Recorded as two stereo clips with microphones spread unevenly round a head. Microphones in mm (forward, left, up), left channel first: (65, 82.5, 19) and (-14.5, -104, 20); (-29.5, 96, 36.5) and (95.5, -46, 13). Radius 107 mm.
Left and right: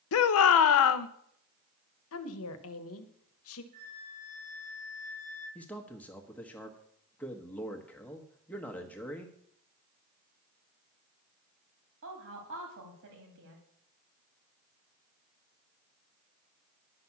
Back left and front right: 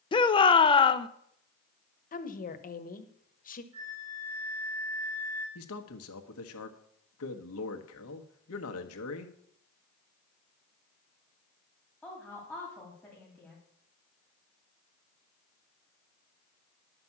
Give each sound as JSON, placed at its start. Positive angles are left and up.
{"t": 0.1, "sound": "a shout", "azimuth_deg": 65, "distance_m": 0.6}
{"t": 2.1, "sound": "a woman speaking", "azimuth_deg": 85, "distance_m": 1.2}
{"t": 3.7, "sound": "a flute", "azimuth_deg": -70, "distance_m": 6.0}
{"t": 5.5, "sound": "a man speaking", "azimuth_deg": 150, "distance_m": 1.2}
{"t": 12.0, "sound": "a woman speaking", "azimuth_deg": -140, "distance_m": 2.5}